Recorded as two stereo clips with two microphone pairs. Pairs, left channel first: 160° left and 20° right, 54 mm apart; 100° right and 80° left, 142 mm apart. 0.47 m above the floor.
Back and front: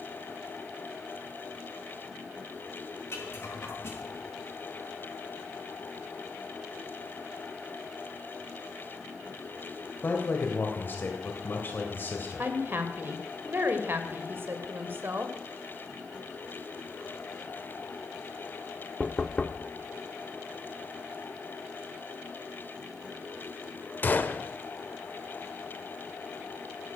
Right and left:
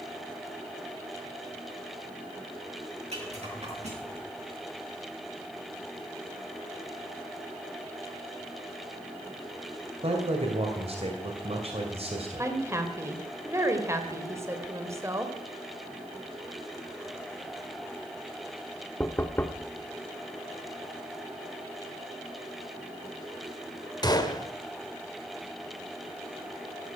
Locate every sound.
3.1 s a rattle: 120° left, 8.5 m
10.0 s a man speaking: 115° left, 2.5 m
12.4 s a woman speaking: 15° left, 2 m
19.0 s knocking: 155° right, 0.9 m
24.0 s a gunshot: 155° right, 1.3 m